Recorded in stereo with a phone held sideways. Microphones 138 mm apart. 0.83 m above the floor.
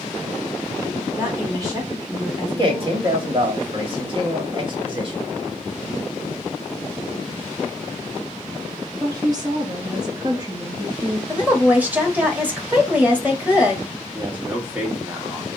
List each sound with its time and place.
1.2 s a woman speaking: 25° right (ahead or behind), 1.7 m
2.5 s a man speaking: 35° right (ahead or behind), 1.2 m
9.0 s a woman speaking: 25° right (ahead or behind), 0.8 m
11.3 s a woman speaking: 15° right (ahead or behind), 1.3 m
14.2 s a man speaking: 10° right (ahead or behind), 1.2 m